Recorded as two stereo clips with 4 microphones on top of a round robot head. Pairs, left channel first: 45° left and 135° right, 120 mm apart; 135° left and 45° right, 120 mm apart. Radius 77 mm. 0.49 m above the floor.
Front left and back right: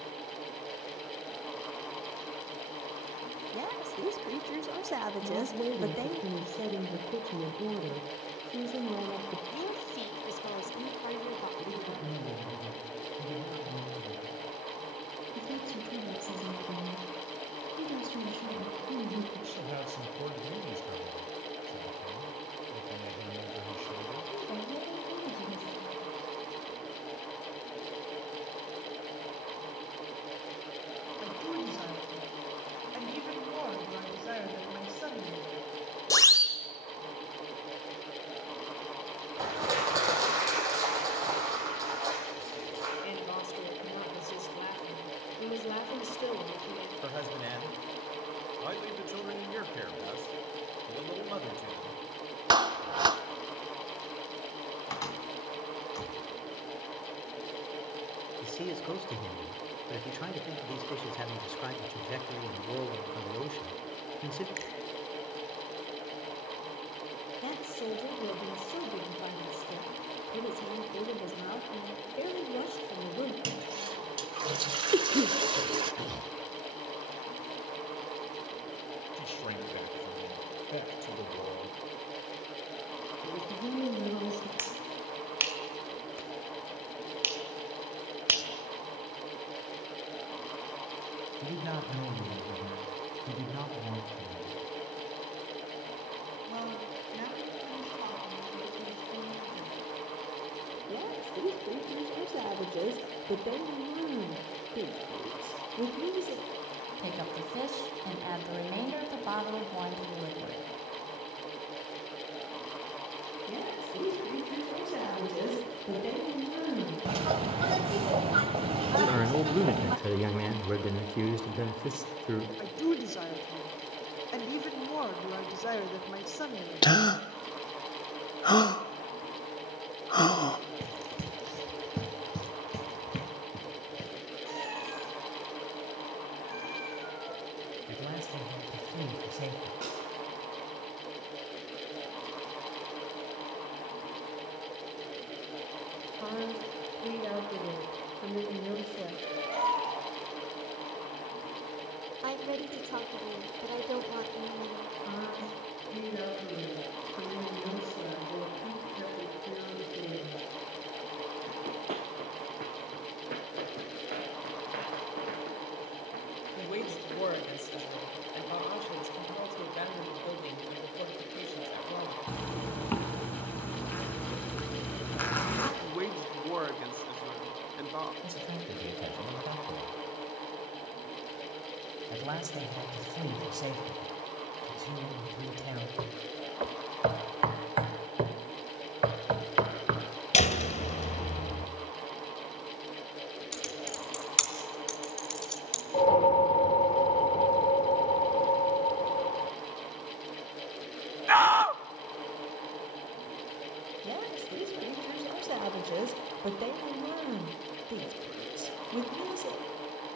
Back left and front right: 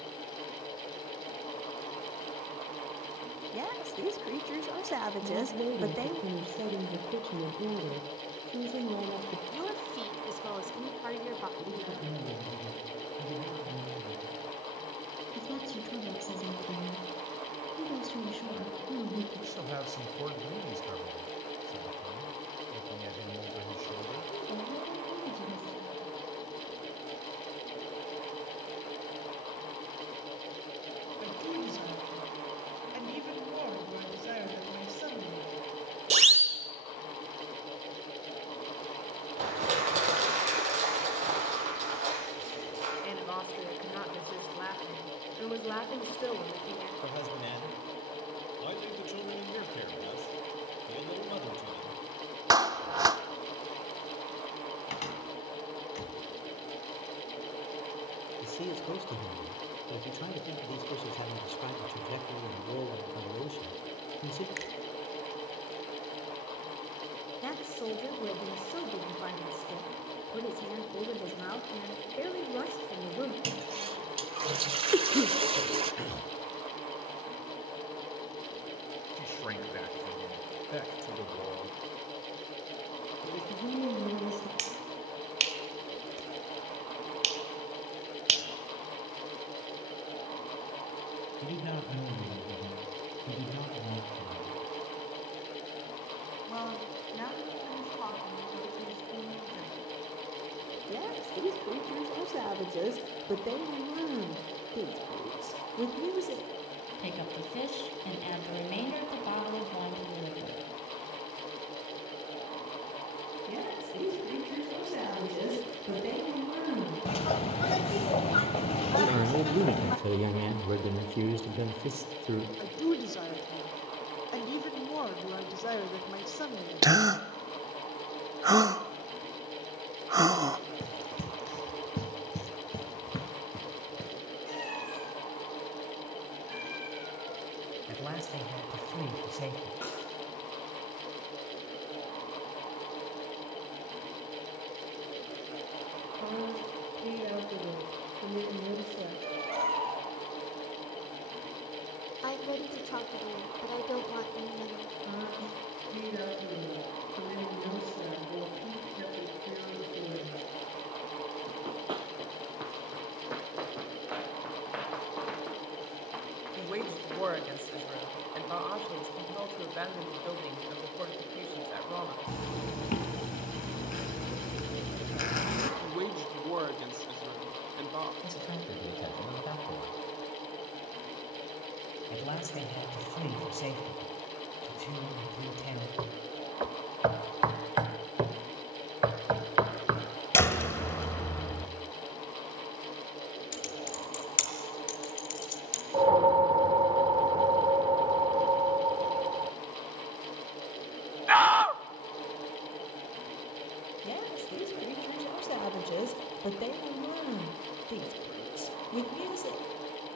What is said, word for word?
Yes, these creatures are While savages, but waiting to they finish setting the kitchen in order, Susan ran up the your feet as well as any part of your body. Look at me now. I did not mean to. If that's what Twi'lek says after all. He goes to ensure You hmm still have some core duties, Beverly, said the Colonel, looking at him over his shoulder. Hey, what are duties, you say? I do desire to know, and even more do I desire that my son-in-law. Aunt Vostria could not resist laughing, and was laughing still when the king Her husband added, I leave the children in your care, Beth. Be a little mother to them. The sea is close to Hindon, but if you try to think of these fish as having described a trajectory in a whirlwind from the ocean, consider That soldier, who had been so dignified and stiff, put his hand over his mouth and fairly rushed from the room. She shrank back from him, back to the wall. It was the very littlest. He did not know you were eating. He did not want to know. Well, now that you've finished talking, will you please pour me a drink? Yes, these creatures are savages, but they learned these brutes with music. Pick up the fish and add the remainder of the bottle of wine to the liquid. Yes, these creatures are savages, but they learned. You are an old lunatic, said a young man who had been refused and been fisted through. I do desire to know, and even more do I desire that my son-in-law. At last they had to flee for safety. Hans peered out the way, permitting no step. I'm ready to talk with you, but I don't want any money. Hans peered out the way, permitting no step, while Pete kept a clear distance. He waged war against Israel, and Ba'ath was compelled to abandon the building of the fortifications at Ramah. He waged war against Israel, and Ba'ath This attracted the attention of the fat boy. At last they had to flee for safety, to two or three towns. Yes, these creatures are savages, but they learned these brutes with music.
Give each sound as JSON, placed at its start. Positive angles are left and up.
{"t": 3.5, "sound": "a woman speaking", "azimuth_deg": -90, "distance_m": 0.9}
{"t": 5.2, "sound": "a woman speaking", "azimuth_deg": -75, "distance_m": 1.9}
{"t": 9.5, "sound": "a woman speaking", "azimuth_deg": 40, "distance_m": 1.8}
{"t": 11.6, "sound": "a man speaking", "azimuth_deg": 5, "distance_m": 8.5}
{"t": 15.3, "sound": "a woman speaking", "azimuth_deg": -135, "distance_m": 6.0}
{"t": 19.3, "sound": "a man speaking", "azimuth_deg": -105, "distance_m": 1.8}
{"t": 24.3, "sound": "a woman speaking", "azimuth_deg": 100, "distance_m": 3.5}
{"t": 31.2, "sound": "a woman speaking", "azimuth_deg": -55, "distance_m": 3.5}
{"t": 36.1, "sound": "a siren", "azimuth_deg": -20, "distance_m": 2.5}
{"t": 39.4, "sound": "crushing", "azimuth_deg": -70, "distance_m": 5.0}
{"t": 43.0, "sound": "a woman speaking", "azimuth_deg": 60, "distance_m": 3.0}
{"t": 47.0, "sound": "a man speaking", "azimuth_deg": 155, "distance_m": 3.0}
{"t": 52.5, "sound": "a clap", "azimuth_deg": -95, "distance_m": 1.1}
{"t": 54.9, "sound": "a cupboard door", "azimuth_deg": 105, "distance_m": 3.0}
{"t": 58.4, "sound": "a man speaking", "azimuth_deg": 125, "distance_m": 1.9}
{"t": 64.6, "sound": "a finger snap", "azimuth_deg": -135, "distance_m": 3.5}
{"t": 67.4, "sound": "a woman speaking", "azimuth_deg": 65, "distance_m": 2.0}
{"t": 73.4, "sound": "a toilet flushing", "azimuth_deg": -85, "distance_m": 1.0}
{"t": 74.9, "sound": "a cough", "azimuth_deg": -105, "distance_m": 1.3}
{"t": 79.2, "sound": "a man speaking", "azimuth_deg": 70, "distance_m": 2.5}
{"t": 83.2, "sound": "a woman speaking", "azimuth_deg": 100, "distance_m": 5.0}
{"t": 84.6, "sound": "a finger snap", "azimuth_deg": -65, "distance_m": 3.0}
{"t": 91.4, "sound": "a man speaking", "azimuth_deg": 160, "distance_m": 3.0}
{"t": 96.5, "sound": "a woman speaking", "azimuth_deg": -155, "distance_m": 3.5}
{"t": 100.9, "sound": "a woman speaking", "azimuth_deg": -100, "distance_m": 2.0}
{"t": 107.0, "sound": "a woman speaking", "azimuth_deg": 160, "distance_m": 3.5}
{"t": 113.5, "sound": "a woman speaking", "azimuth_deg": -50, "distance_m": 9.5}
{"t": 117.0, "sound": "a bird", "azimuth_deg": 180, "distance_m": 0.6}
{"t": 119.0, "sound": "a man speaking", "azimuth_deg": -55, "distance_m": 1.9}
{"t": 122.6, "sound": "a woman speaking", "azimuth_deg": 95, "distance_m": 1.6}
{"t": 126.8, "sound": "a gasp", "azimuth_deg": 5, "distance_m": 0.9}
{"t": 130.8, "sound": "running footsteps", "azimuth_deg": -165, "distance_m": 1.6}
{"t": 134.4, "sound": "a cat meowing", "azimuth_deg": 155, "distance_m": 7.0}
{"t": 137.9, "sound": "a man speaking", "azimuth_deg": -135, "distance_m": 2.0}
{"t": 139.8, "sound": "a snare drum", "azimuth_deg": -150, "distance_m": 6.5}
{"t": 146.2, "sound": "a woman speaking", "azimuth_deg": -50, "distance_m": 2.5}
{"t": 149.2, "sound": "a baby crying", "azimuth_deg": -85, "distance_m": 8.0}
{"t": 152.2, "sound": "a woman speaking", "azimuth_deg": -175, "distance_m": 1.6}
{"t": 155.1, "sound": "a woman speaking", "azimuth_deg": -20, "distance_m": 8.5}
{"t": 161.5, "sound": "running footsteps", "azimuth_deg": -85, "distance_m": 1.9}
{"t": 166.6, "sound": "a woman speaking", "azimuth_deg": 30, "distance_m": 2.5}
{"t": 172.3, "sound": "a zipper", "azimuth_deg": 120, "distance_m": 3.5}
{"t": 175.8, "sound": "a woman speaking", "azimuth_deg": -70, "distance_m": 1.4}
{"t": 178.2, "sound": "a man speaking", "azimuth_deg": -170, "distance_m": 3.0}
{"t": 182.1, "sound": "a man speaking", "azimuth_deg": 170, "distance_m": 4.0}
{"t": 186.0, "sound": "knocking", "azimuth_deg": -95, "distance_m": 1.5}
{"t": 190.3, "sound": "a door slam", "azimuth_deg": 65, "distance_m": 2.0}
{"t": 193.5, "sound": "typing on a keyboard", "azimuth_deg": 130, "distance_m": 3.0}
{"t": 195.9, "sound": "a whoosh", "azimuth_deg": 10, "distance_m": 0.8}
{"t": 201.3, "sound": "a scream", "azimuth_deg": -95, "distance_m": 0.7}
{"t": 204.0, "sound": "a woman speaking", "azimuth_deg": 175, "distance_m": 2.5}